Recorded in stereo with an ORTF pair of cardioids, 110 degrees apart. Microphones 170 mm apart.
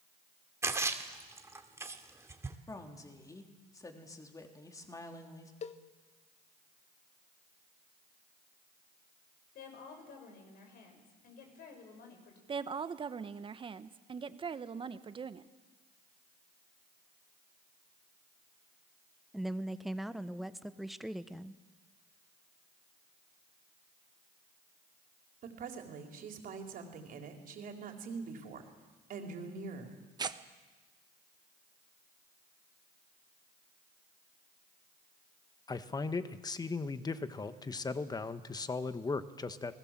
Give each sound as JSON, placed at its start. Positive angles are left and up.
{"t": 0.6, "sound": "a splash", "azimuth_deg": -15, "distance_m": 2.0}
{"t": 2.7, "sound": "a woman speaking", "azimuth_deg": 20, "distance_m": 3.5}
{"t": 5.6, "sound": "a cowbell", "azimuth_deg": 40, "distance_m": 1.2}
{"t": 9.6, "sound": "a woman speaking", "azimuth_deg": 65, "distance_m": 6.5}
{"t": 12.5, "sound": "a woman speaking", "azimuth_deg": -30, "distance_m": 1.3}
{"t": 19.3, "sound": "a woman speaking", "azimuth_deg": 0, "distance_m": 1.0}
{"t": 25.4, "sound": "a woman speaking", "azimuth_deg": -60, "distance_m": 4.0}
{"t": 30.2, "sound": "tearing paper", "azimuth_deg": -25, "distance_m": 1.1}
{"t": 35.7, "sound": "a man speaking", "azimuth_deg": 25, "distance_m": 1.5}